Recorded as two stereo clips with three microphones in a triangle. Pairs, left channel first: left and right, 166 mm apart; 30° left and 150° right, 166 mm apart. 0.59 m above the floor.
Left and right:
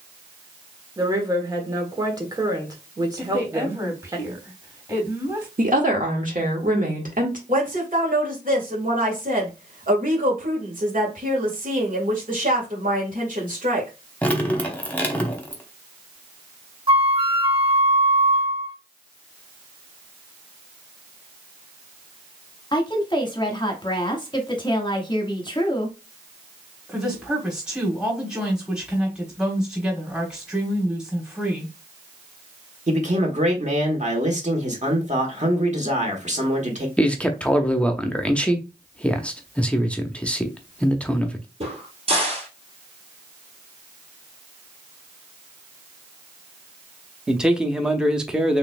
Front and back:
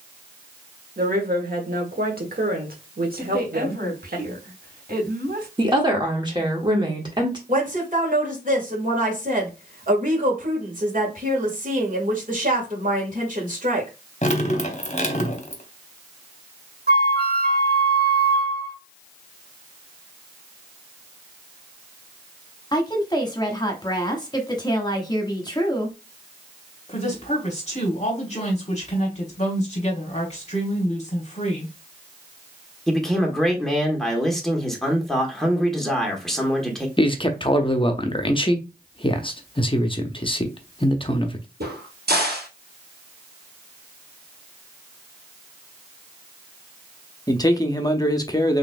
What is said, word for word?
The river had now quite a current, which if helped they them ever appear. It must. The other armchair remained empty. Whence if thou noticed this and what I said, a regal prudence is that peerless seeing in which the shaft of my intentions strike. I can face red-hot brass, if the tale I hear be true. For this purpose, too, all the joints which connect its bones together are extremely loose and free. He became a great man by listing his unthought, hungry desire for someone to take... He's kept tolerably well under, ain't she? He asked, as he resumed his seat, in the tone of a... In taking him under his care, there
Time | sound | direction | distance
1.0 | a woman speaking | 155° right | 1.3 m
3.2 | a woman speaking | 160° right | 2.5 m
5.6 | a woman speaking | 95° right | 1.5 m
7.5 | a woman speaking | 120° right | 2 m
14.2 | dripping | 15° left | 1.0 m
16.9 | a flute | 150° right | 0.8 m
22.7 | a woman speaking | 65° left | 1.0 m
26.9 | a woman speaking | 5° right | 1.2 m
32.9 | a man speaking | 55° right | 1.4 m
37.0 | a man speaking | 15° left | 0.7 m
41.6 | a crack | 145° right | 2.5 m
47.3 | a man speaking | 10° right | 0.6 m